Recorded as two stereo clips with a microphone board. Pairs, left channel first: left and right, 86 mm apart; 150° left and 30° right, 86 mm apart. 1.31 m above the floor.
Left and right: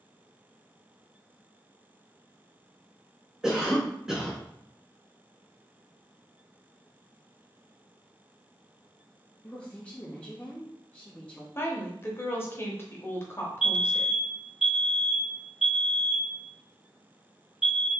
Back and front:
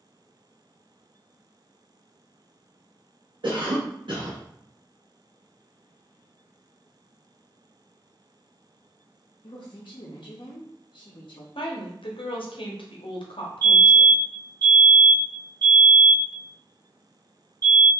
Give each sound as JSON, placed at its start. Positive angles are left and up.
{"t": 3.4, "sound": "a cough", "azimuth_deg": -5, "distance_m": 0.7}
{"t": 9.4, "sound": "a woman speaking", "azimuth_deg": 160, "distance_m": 0.5}
{"t": 11.6, "sound": "a woman speaking", "azimuth_deg": 150, "distance_m": 0.7}
{"t": 13.6, "sound": "a fire alarm", "azimuth_deg": -10, "distance_m": 1.4}